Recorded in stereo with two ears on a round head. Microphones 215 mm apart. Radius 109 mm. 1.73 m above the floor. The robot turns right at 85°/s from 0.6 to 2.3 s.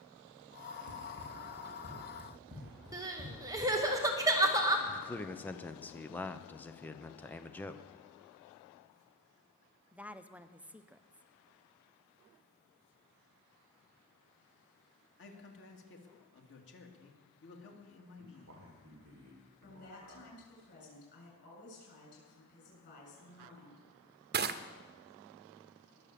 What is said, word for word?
Including the sentence, he laughed as if he had meant to aim a joke. That is one of his secrets. I've come to ask if, of your charity, you will help me in my need. From that time to the present, I have always tried to keep his advice in mind.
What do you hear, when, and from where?
0.9 s running footsteps: 45° right (ahead or behind), 3 m; by 3.9 s 25° right (ahead or behind), 3.5 m
2.9 s crying: 15° right (ahead or behind), 1.3 m
4.9 s a man speaking: 5° left (ahead or behind), 0.7 m
9.9 s a woman speaking: 5° right (ahead or behind), 0.6 m
15.2 s a man speaking: 55° left (ahead or behind), 2.5 m
18.2 s a man speaking: 50° right (ahead or behind), 2.5 m
19.6 s a woman speaking: 45° left (ahead or behind), 8 m
24.3 s crushing: 45° right (ahead or behind), 0.7 m